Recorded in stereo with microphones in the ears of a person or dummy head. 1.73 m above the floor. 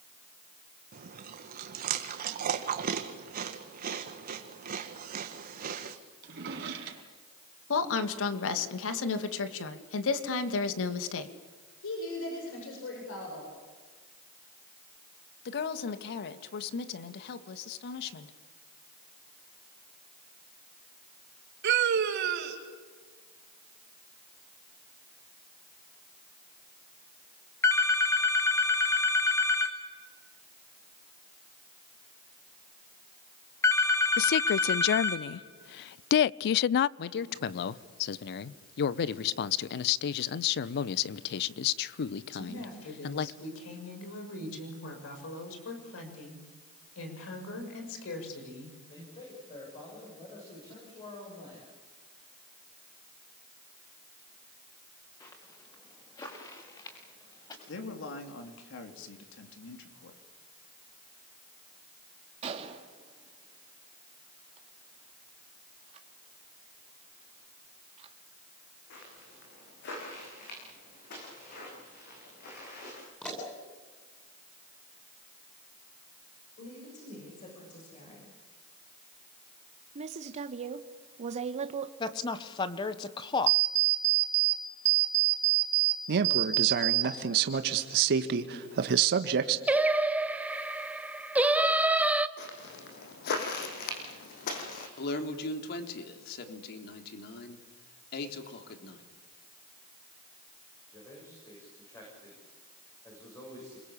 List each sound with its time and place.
0.9 s chewing: 50° right (ahead or behind), 1.8 m
6.2 s a drawer: 60° right (ahead or behind), 5 m
7.7 s a woman speaking: 80° left, 2.5 m
11.8 s a woman speaking: 80° left, 7 m
15.4 s a woman speaking: 65° left (ahead or behind), 2 m
21.6 s a scream: 65° right (ahead or behind), 2.5 m
27.6 s a phone ringing: 15° left (ahead or behind), 1.7 m
34.2 s a woman speaking: 65° left (ahead or behind), 0.6 m
37.0 s a man speaking: 65° left (ahead or behind), 1.1 m
42.3 s a woman speaking: 85° left, 7 m
48.9 s a man speaking: 30° left (ahead or behind), 8.5 m
55.2 s footsteps: 25° left (ahead or behind), 6 m
57.7 s a man speaking: 75° left (ahead or behind), 4 m
62.4 s a gunshot: 35° right (ahead or behind), 2.5 m
68.9 s footsteps: 60° left (ahead or behind), 9 m; by 73.1 s 50° left (ahead or behind), 14 m
73.2 s a pop: 5° left (ahead or behind), 10 m
76.6 s a woman speaking: 35° left (ahead or behind), 7 m
80.0 s a woman speaking: 40° right (ahead or behind), 1.2 m
82.0 s a woman speaking: 30° left (ahead or behind), 1.5 m
83.5 s an alarm clock: 65° right (ahead or behind), 1.8 m
86.1 s a man speaking: 60° right (ahead or behind), 1.4 m
89.7 s singing: 5° right (ahead or behind), 0.7 m
92.4 s footsteps: 60° left (ahead or behind), 3.5 m; by 94.9 s 45° left (ahead or behind), 4 m
95.0 s a man speaking: 60° left (ahead or behind), 3.5 m
100.9 s a man speaking: 15° left (ahead or behind), 7.5 m